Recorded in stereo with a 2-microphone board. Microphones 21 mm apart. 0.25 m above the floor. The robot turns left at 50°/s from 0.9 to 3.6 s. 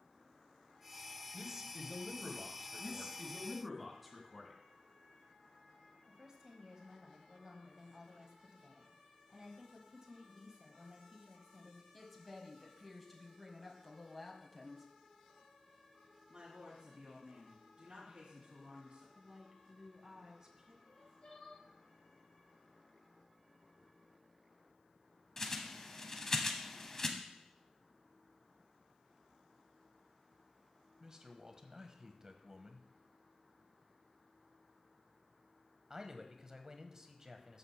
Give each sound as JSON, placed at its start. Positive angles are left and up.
{"t": 1.3, "sound": "a man speaking", "side_deg": -25, "distance_m": 1.2}
{"t": 2.8, "sound": "a man speaking", "azimuth_deg": -140, "distance_m": 2.5}
{"t": 6.1, "sound": "a woman speaking", "side_deg": -30, "distance_m": 1.6}
{"t": 11.9, "sound": "a woman speaking", "side_deg": 5, "distance_m": 1.6}
{"t": 16.3, "sound": "a woman speaking", "side_deg": -45, "distance_m": 1.9}
{"t": 19.1, "sound": "a woman speaking", "side_deg": -20, "distance_m": 1.8}
{"t": 20.9, "sound": "crying", "side_deg": 65, "distance_m": 5.0}
{"t": 25.4, "sound": "a bird", "side_deg": 20, "distance_m": 0.9}
{"t": 31.0, "sound": "a man speaking", "side_deg": -25, "distance_m": 1.0}
{"t": 35.9, "sound": "a man speaking", "side_deg": -25, "distance_m": 1.0}